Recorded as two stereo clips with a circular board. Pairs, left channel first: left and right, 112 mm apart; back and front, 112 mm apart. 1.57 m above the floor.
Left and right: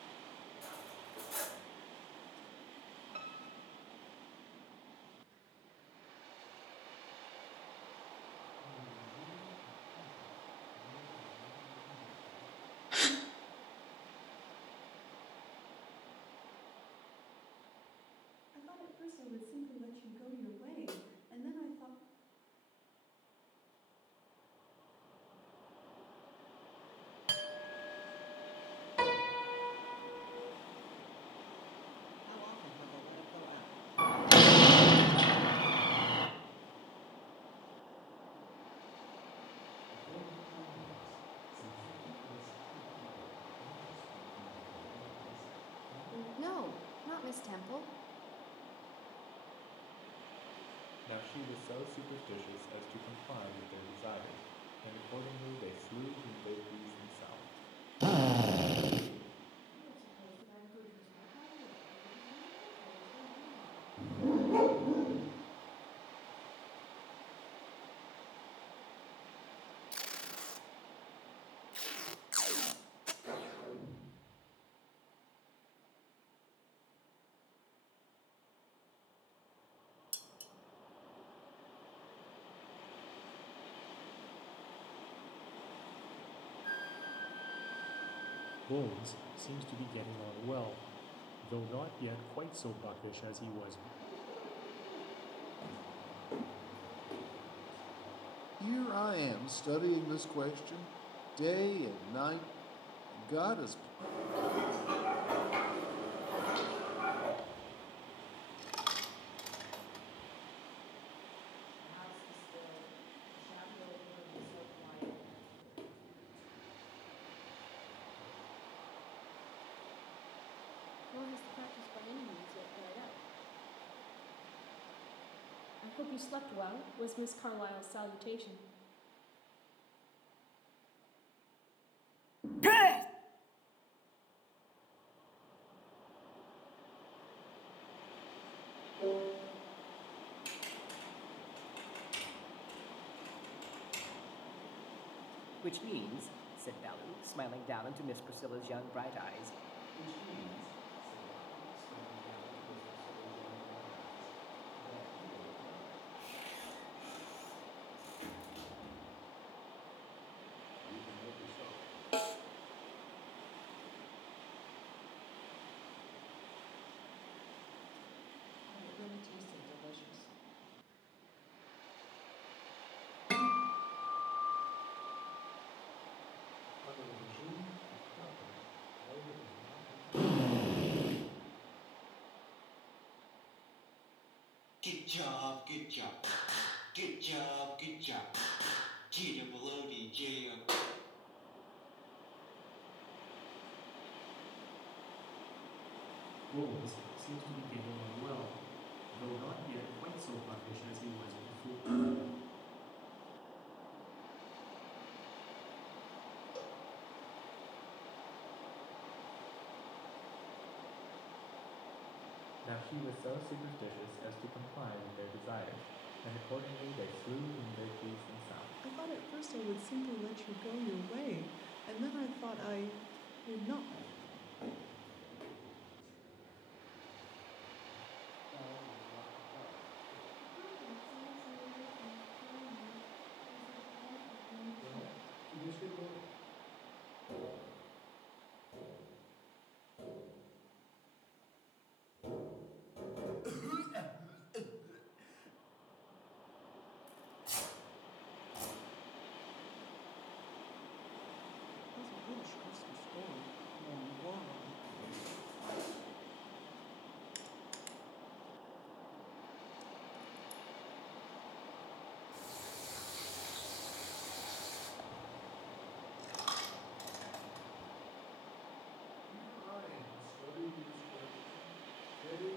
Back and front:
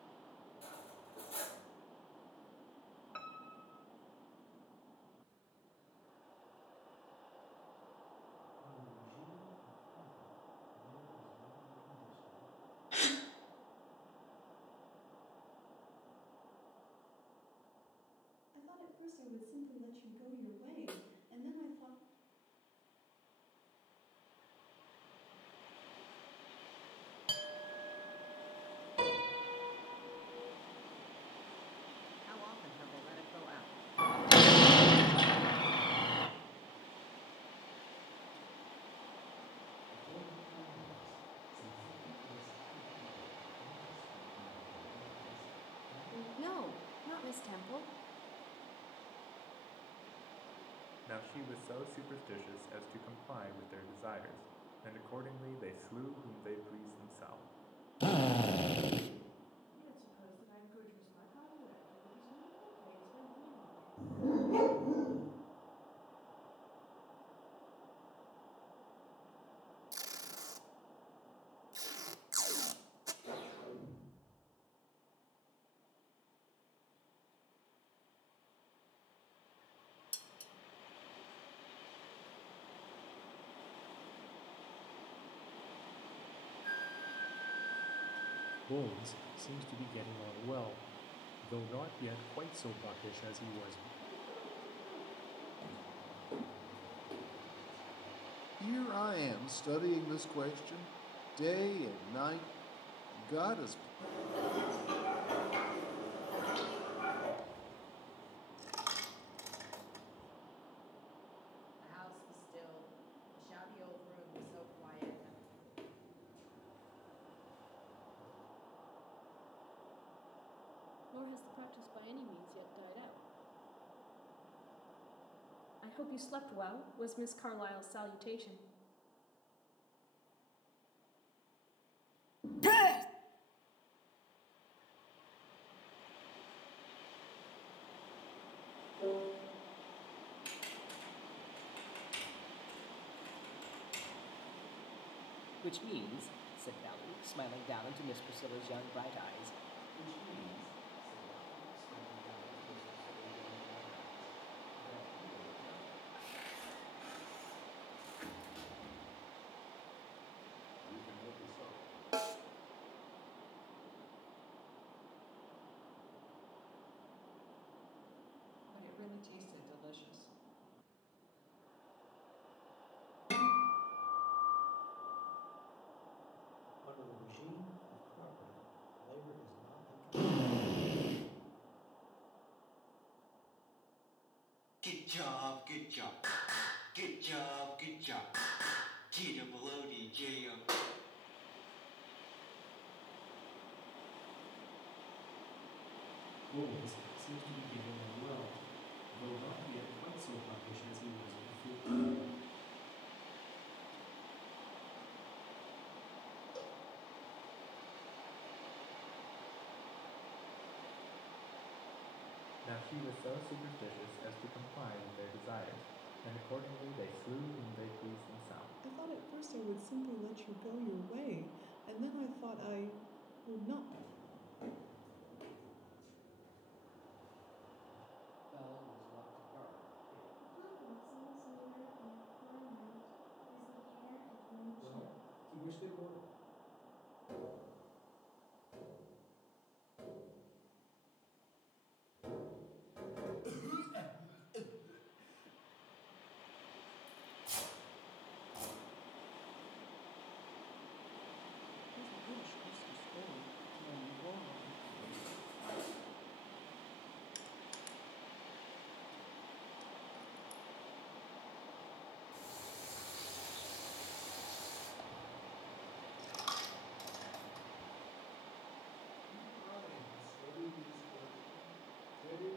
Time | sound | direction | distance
0.6 | cutlery clinking | straight behind | 1.5 m
3.1 | a piano | 105° right | 0.5 m
8.6 | a man speaking | 70° left | 4.5 m
12.9 | a gasp | straight behind | 1.2 m
18.5 | a woman speaking | 20° left | 3.5 m
20.9 | a snare drum | 115° left | 1.1 m
27.3 | a clink | 20° right | 0.9 m
29.0 | a piano | 5° left | 2.0 m
32.3 | a man speaking | 80° left | 0.9 m
34.0 | a door slam | 135° left | 0.9 m
39.9 | a man speaking | 155° left | 3.5 m
46.4 | a woman speaking | 145° left | 1.2 m
51.1 | a man speaking | 70° left | 1.0 m
58.0 | a drill | 140° right | 0.8 m
59.8 | a woman speaking | 135° left | 2.5 m
64.0 | a dog barking | 165° right | 5.5 m
69.9 | tape being pulled | 15° left | 0.5 m
73.2 | a whoosh | 170° right | 5 m
80.1 | dishes clattering | 130° right | 0.5 m
86.6 | a flute | 135° left | 0.6 m
88.7 | a man speaking | 130° left | 0.7 m
94.0 | a squeak | 70° left | 2.5 m
95.6 | footsteps | 25° left | 3 m
98.6 | a man speaking | 135° left | 0.6 m
104.0 | dishes clattering | 170° right | 7.5 m
107.4 | a dropped coin | 25° left | 1.1 m
111.8 | a woman speaking | 85° left | 1.7 m
114.3 | footsteps | 65° left | 2.0 m
121.1 | a woman speaking | 35° left | 0.9 m
125.8 | a woman speaking | 130° left | 1.0 m
132.4 | a shout | 160° left | 0.5 m
139.0 | a piano | 165° left | 7.5 m
140.4 | typing on a keyboard | 135° left | 4.5 m
145.6 | a man speaking | 155° left | 0.7 m
150.0 | a man speaking | 125° left | 4.5 m
156.1 | a cupboard door | 95° left | 2 m
160.8 | a man speaking | 125° left | 3 m
162.1 | a snare drum | 55° left | 0.9 m
168.7 | a woman speaking | 45° left | 2 m
173.3 | a guitar | 170° left | 1.6 m
176.8 | a man speaking | 170° left | 2 m
180.1 | a drill | 160° left | 4 m
184.8 | singing | 110° left | 1.8 m
190.7 | a clap | 60° left | 3.5 m
196.5 | a man speaking | 165° right | 2.5 m
201.8 | hammering | 160° left | 4.5 m
206.6 | a cowbell | 130° left | 1.4 m
212.6 | a man speaking | 135° left | 1.1 m
218.8 | a woman speaking | straight ahead | 0.8 m
223.9 | footsteps | straight behind | 4.5 m
228.5 | a man speaking | 55° left | 3 m
230.4 | a woman speaking | 170° right | 4 m
234.8 | a man speaking | 165° left | 5 m
237.3 | tapping | 80° left | 3.5 m
243.4 | a cough | straight behind | 3 m
247.1 | tearing paper | 50° left | 7 m
252.0 | a woman speaking | 150° left | 0.8 m
254.8 | a splash | 140° left | 3 m
257.4 | crushing | 150° right | 1.2 m
262.3 | a running tap | 175° left | 6.5 m
265.0 | a dropped coin | 145° left | 1.8 m
269.3 | a man speaking | 165° right | 7.5 m